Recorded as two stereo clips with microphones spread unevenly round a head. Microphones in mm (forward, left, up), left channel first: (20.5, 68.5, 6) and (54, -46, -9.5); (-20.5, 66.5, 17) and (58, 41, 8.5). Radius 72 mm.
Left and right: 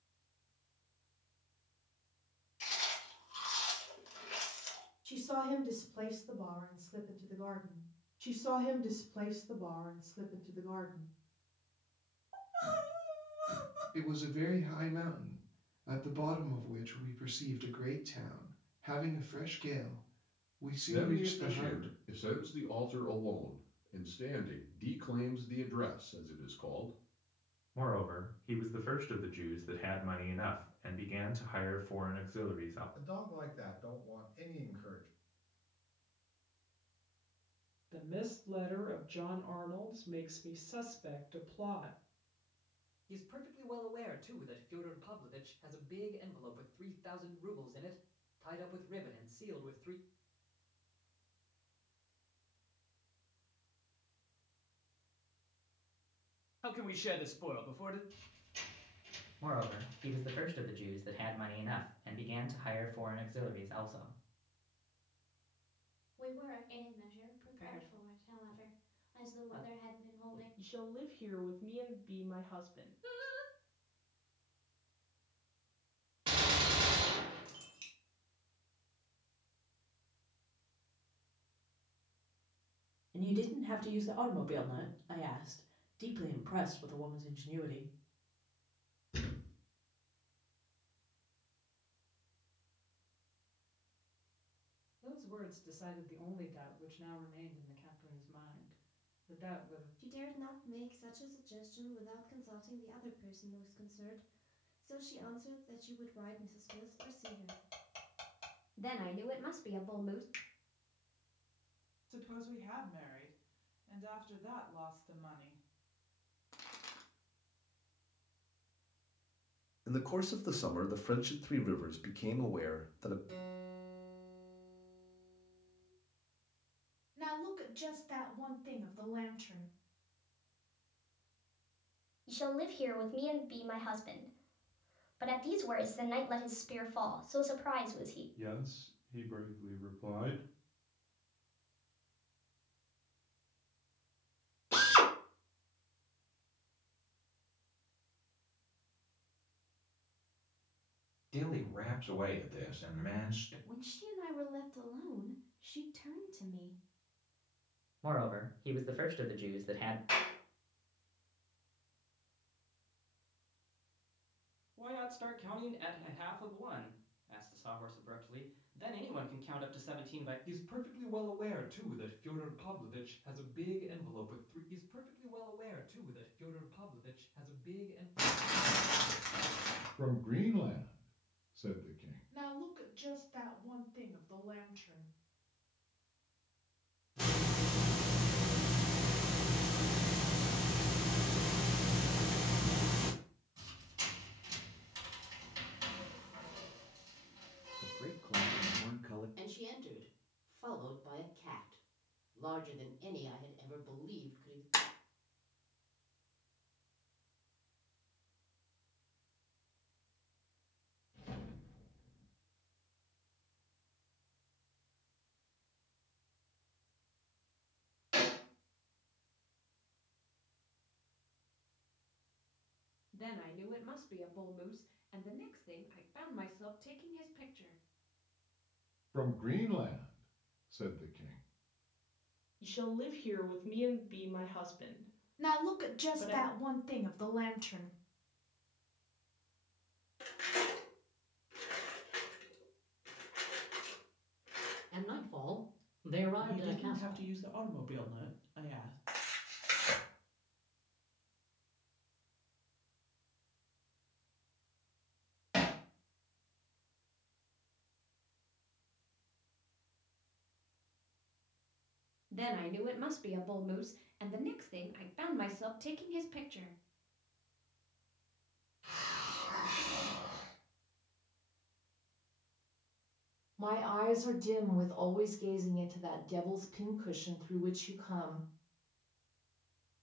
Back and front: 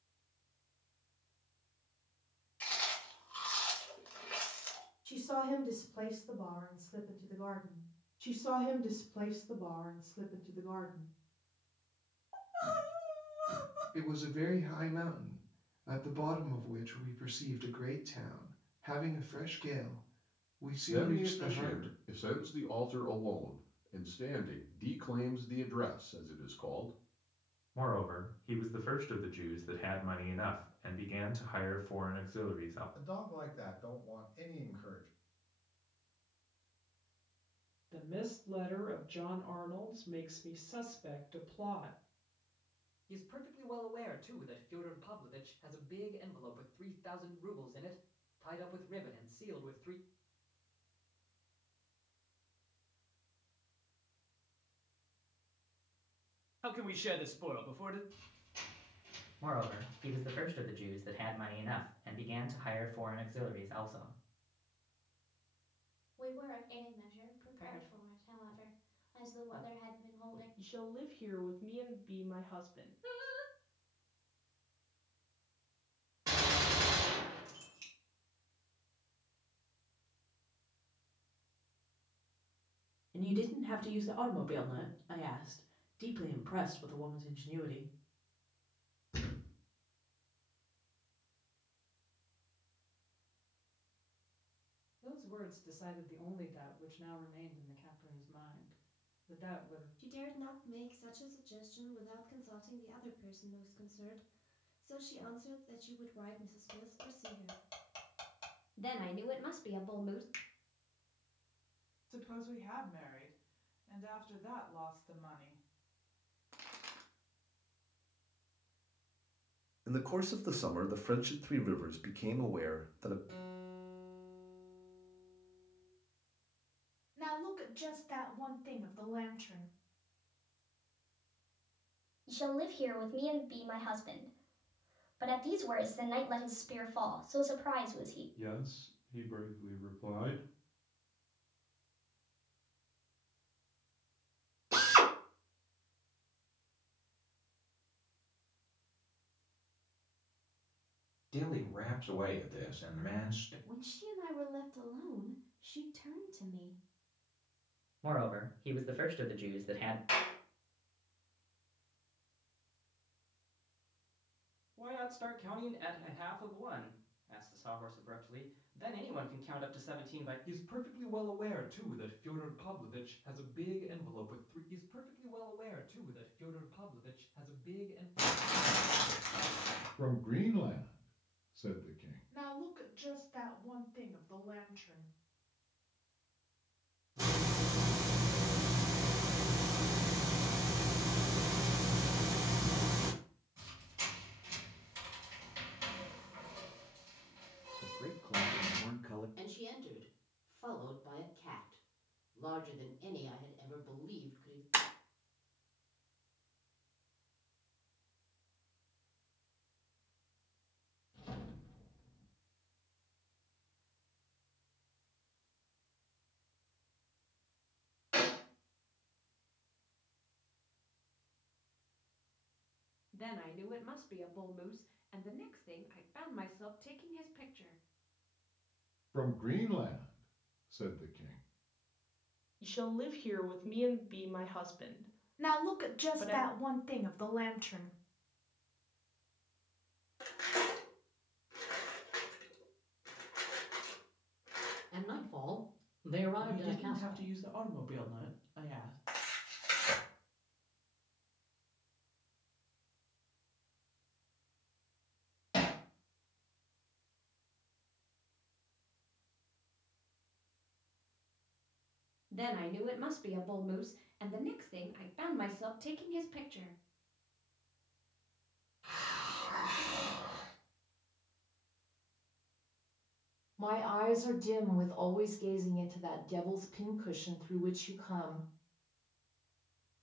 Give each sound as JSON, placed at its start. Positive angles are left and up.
{"t": 2.6, "sound": "chewing", "azimuth_deg": 90, "distance_m": 0.9}
{"t": 5.0, "sound": "a woman speaking", "azimuth_deg": -130, "distance_m": 1.4}
{"t": 8.2, "sound": "a woman speaking", "azimuth_deg": -155, "distance_m": 0.9}
{"t": 12.3, "sound": "crying", "azimuth_deg": -95, "distance_m": 1.0}
{"t": 13.9, "sound": "a man speaking", "azimuth_deg": -65, "distance_m": 1.1}
{"t": 20.9, "sound": "a man speaking", "azimuth_deg": 120, "distance_m": 0.7}
{"t": 27.8, "sound": "a man speaking", "azimuth_deg": 175, "distance_m": 0.9}
{"t": 33.0, "sound": "a man speaking", "azimuth_deg": 135, "distance_m": 1.2}
{"t": 37.9, "sound": "a woman speaking", "azimuth_deg": -70, "distance_m": 1.2}
{"t": 43.1, "sound": "a man speaking", "azimuth_deg": -135, "distance_m": 1.4}
{"t": 56.6, "sound": "a man speaking", "azimuth_deg": 40, "distance_m": 0.6}
{"t": 58.1, "sound": "a squeak", "azimuth_deg": -90, "distance_m": 1.4}
{"t": 59.4, "sound": "a man speaking", "azimuth_deg": -55, "distance_m": 0.9}
{"t": 66.2, "sound": "a woman speaking", "azimuth_deg": 120, "distance_m": 1.2}
{"t": 70.6, "sound": "a woman speaking", "azimuth_deg": -60, "distance_m": 0.6}
{"t": 73.0, "sound": "singing", "azimuth_deg": -100, "distance_m": 0.9}
{"t": 76.3, "sound": "a gunshot", "azimuth_deg": -50, "distance_m": 0.7}
{"t": 83.1, "sound": "a woman speaking", "azimuth_deg": -130, "distance_m": 1.1}
{"t": 89.1, "sound": "a thud", "azimuth_deg": 125, "distance_m": 1.4}
{"t": 95.0, "sound": "a woman speaking", "azimuth_deg": -150, "distance_m": 1.2}
{"t": 100.0, "sound": "a woman speaking", "azimuth_deg": 180, "distance_m": 0.7}
{"t": 106.7, "sound": "cutlery clinking", "azimuth_deg": 150, "distance_m": 1.0}
{"t": 108.8, "sound": "a woman speaking", "azimuth_deg": 180, "distance_m": 0.6}
{"t": 110.3, "sound": "a finger snap", "azimuth_deg": 110, "distance_m": 1.0}
{"t": 112.1, "sound": "a woman speaking", "azimuth_deg": -115, "distance_m": 0.8}
{"t": 116.5, "sound": "a pop", "azimuth_deg": 45, "distance_m": 0.6}
{"t": 119.9, "sound": "a man speaking", "azimuth_deg": 40, "distance_m": 0.6}
{"t": 123.3, "sound": "a guitar", "azimuth_deg": -60, "distance_m": 1.3}
{"t": 127.2, "sound": "a woman speaking", "azimuth_deg": -125, "distance_m": 1.2}
{"t": 132.3, "sound": "a woman speaking", "azimuth_deg": 20, "distance_m": 1.1}
{"t": 138.4, "sound": "a man speaking", "azimuth_deg": -150, "distance_m": 0.9}
{"t": 144.7, "sound": "a drill", "azimuth_deg": 35, "distance_m": 1.0}
{"t": 151.3, "sound": "a man speaking", "azimuth_deg": 145, "distance_m": 0.9}
{"t": 153.7, "sound": "a woman speaking", "azimuth_deg": 5, "distance_m": 0.5}
{"t": 158.0, "sound": "a man speaking", "azimuth_deg": -20, "distance_m": 0.8}
{"t": 160.1, "sound": "a clap", "azimuth_deg": 165, "distance_m": 1.1}
{"t": 164.8, "sound": "a man speaking", "azimuth_deg": -55, "distance_m": 0.9}
{"t": 170.4, "sound": "a man speaking", "azimuth_deg": -150, "distance_m": 1.2}
{"t": 174.7, "sound": "a man speaking", "azimuth_deg": -140, "distance_m": 1.5}
{"t": 178.2, "sound": "crumpling", "azimuth_deg": -165, "distance_m": 0.7}
{"t": 180.0, "sound": "a man speaking", "azimuth_deg": -150, "distance_m": 0.5}
{"t": 182.3, "sound": "a woman speaking", "azimuth_deg": -125, "distance_m": 1.1}
{"t": 187.2, "sound": "a hiss", "azimuth_deg": 15, "distance_m": 0.9}
{"t": 193.6, "sound": "a squeak", "azimuth_deg": -45, "distance_m": 1.0}
{"t": 197.8, "sound": "a man speaking", "azimuth_deg": -115, "distance_m": 0.6}
{"t": 199.4, "sound": "a woman speaking", "azimuth_deg": -135, "distance_m": 1.1}
{"t": 204.7, "sound": "breaking glass", "azimuth_deg": 50, "distance_m": 0.5}
{"t": 211.1, "sound": "a whoosh", "azimuth_deg": 135, "distance_m": 0.6}
{"t": 218.1, "sound": "a snare drum", "azimuth_deg": -130, "distance_m": 1.3}
{"t": 223.1, "sound": "a woman speaking", "azimuth_deg": 100, "distance_m": 0.7}
{"t": 229.1, "sound": "a man speaking", "azimuth_deg": -140, "distance_m": 0.7}
{"t": 232.6, "sound": "a woman speaking", "azimuth_deg": 80, "distance_m": 0.9}
{"t": 235.4, "sound": "a woman speaking", "azimuth_deg": 105, "distance_m": 0.5}
{"t": 240.2, "sound": "cutlery clinking", "azimuth_deg": 125, "distance_m": 0.7}
{"t": 244.9, "sound": "a man speaking", "azimuth_deg": -60, "distance_m": 1.1}
{"t": 246.4, "sound": "a woman speaking", "azimuth_deg": -55, "distance_m": 0.8}
{"t": 249.1, "sound": "tearing paper", "azimuth_deg": -150, "distance_m": 0.6}
{"t": 255.5, "sound": "hammering", "azimuth_deg": -165, "distance_m": 0.5}
{"t": 262.3, "sound": "a woman speaking", "azimuth_deg": -50, "distance_m": 0.7}
{"t": 268.8, "sound": "a hiss", "azimuth_deg": -60, "distance_m": 1.4}
{"t": 273.6, "sound": "a woman speaking", "azimuth_deg": -135, "distance_m": 1.3}